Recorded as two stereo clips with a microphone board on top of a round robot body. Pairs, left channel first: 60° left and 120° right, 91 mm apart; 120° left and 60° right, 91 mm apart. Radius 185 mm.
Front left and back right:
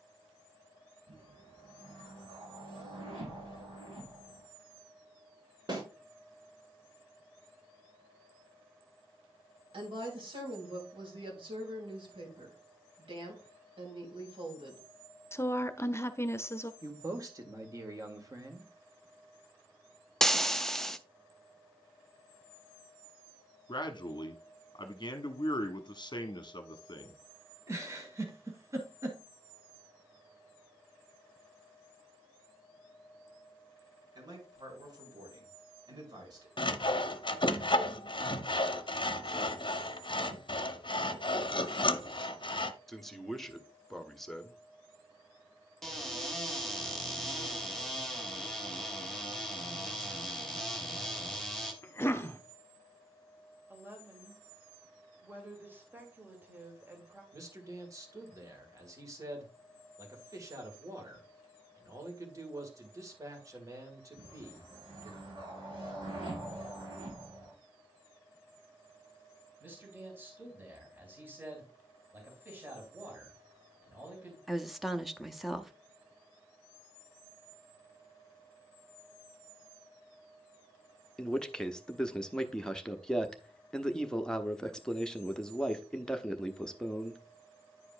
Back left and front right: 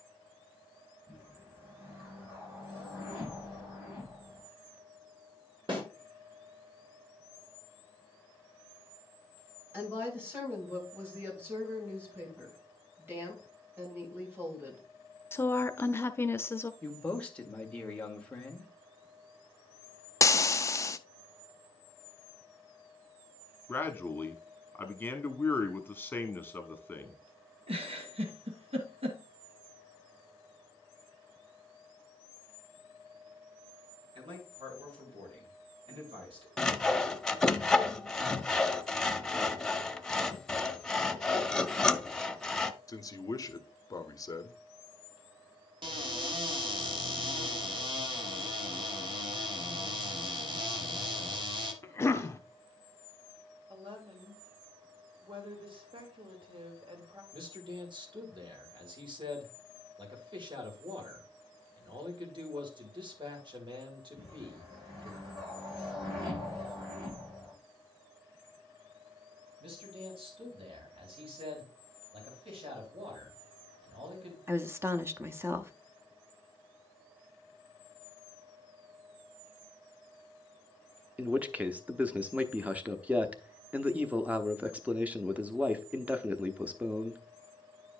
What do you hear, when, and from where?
1.1 s a whoosh: 125° right, 6.5 m
5.7 s a snare drum: 90° right, 6.5 m
9.7 s a woman speaking: 125° right, 3 m
15.3 s a woman speaking: 85° left, 0.9 m
16.8 s a man speaking: 165° right, 1.8 m
20.2 s frying: 140° left, 0.7 m
23.7 s a man speaking: 50° left, 1.1 m
27.7 s a giggle: 65° right, 1.3 m
34.1 s a man speaking: 80° right, 5.5 m
36.6 s sawing: 35° left, 0.8 m
42.9 s a man speaking: 145° left, 1.3 m
45.8 s a cupboard door: 25° right, 1.5 m
51.8 s a cough: 90° left, 1.3 m
53.7 s a woman speaking: 55° right, 2.5 m
57.3 s a man speaking: 75° right, 2.5 m
64.2 s a whoosh: 100° right, 5.5 m
69.6 s a man speaking: 55° right, 3.5 m
74.5 s a woman speaking: 35° right, 1.0 m
81.2 s a man speaking: 10° right, 1.1 m